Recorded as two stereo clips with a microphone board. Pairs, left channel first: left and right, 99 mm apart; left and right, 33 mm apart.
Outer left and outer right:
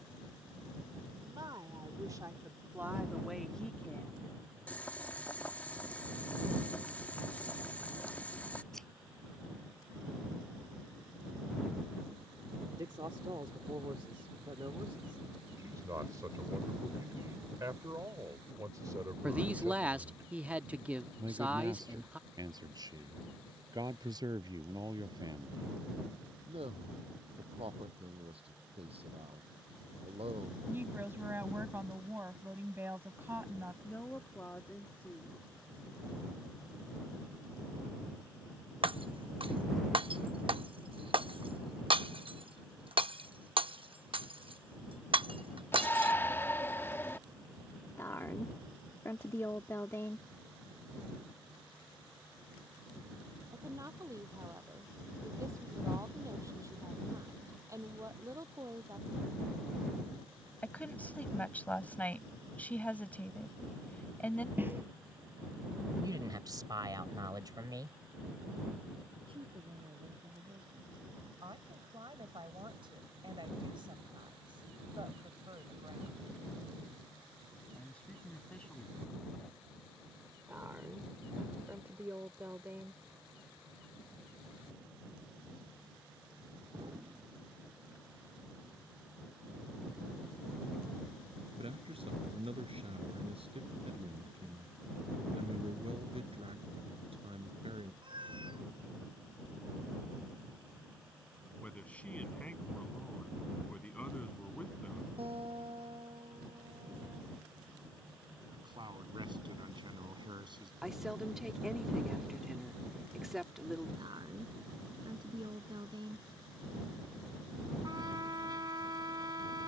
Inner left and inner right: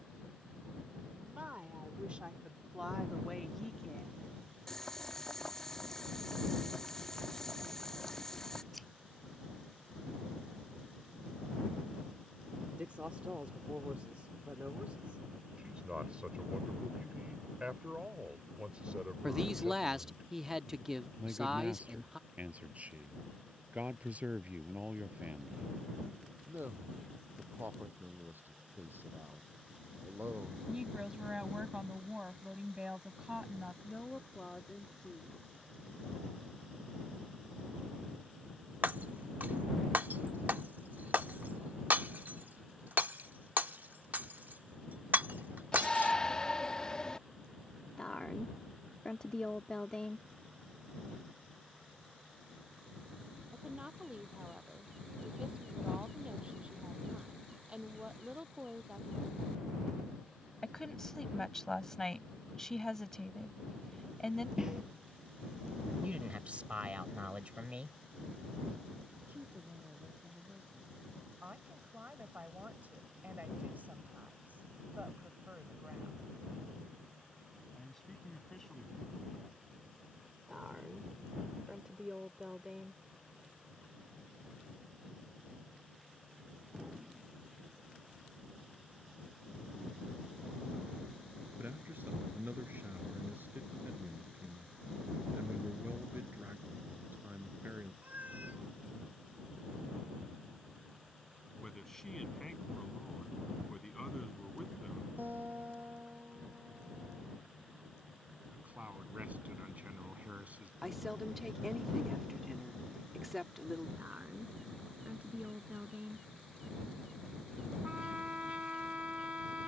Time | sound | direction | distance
1.1 | a woman speaking | 50° right (ahead or behind) | ?
4.7 | boiling | 15° left (ahead or behind) | ?
8.7 | scissors | 5° left (ahead or behind) | ?
12.8 | a man speaking | 50° right (ahead or behind) | ?
15.6 | a man speaking | 40° right (ahead or behind) | ?
19.2 | a man speaking | 15° right (ahead or behind) | ?
21.2 | a man speaking | 45° right (ahead or behind) | ?
26.5 | a man speaking | 85° right | ?
30.7 | a woman speaking | 20° right (ahead or behind) | ?
33.8 | a woman speaking | 20° left (ahead or behind) | ?
38.8 | breaking glass | 65° right (ahead or behind) | ?
45.7 | a shout | 25° left (ahead or behind) | ?
48.0 | a woman speaking | 25° left (ahead or behind) | ?
53.5 | a woman speaking | 35° right (ahead or behind) | ?
60.6 | a woman speaking | 15° left (ahead or behind) | ?
64.6 | a snare drum | 20° right (ahead or behind) | ?
66.0 | a man speaking | 45° right (ahead or behind) | ?
69.3 | a woman speaking | 65° right (ahead or behind) | ?
71.4 | a woman speaking | 55° right (ahead or behind) | ?
77.8 | a man speaking | 15° left (ahead or behind) | ?
80.5 | a woman speaking | 25° right (ahead or behind) | ?
86.7 | an explosion | 50° right (ahead or behind) | ?
91.6 | a man speaking | 75° right (ahead or behind) | ?
98.0 | a cat meowing | 60° right (ahead or behind) | ?
101.6 | a man speaking | 15° left (ahead or behind) | ?
105.2 | a guitar | 80° right | ?
108.5 | a man speaking | 55° right (ahead or behind) | ?
110.8 | a woman speaking | 5° right (ahead or behind) | ?
114.0 | a woman speaking | 50° right (ahead or behind) | ?
117.8 | a trumpet | 45° right (ahead or behind) | ?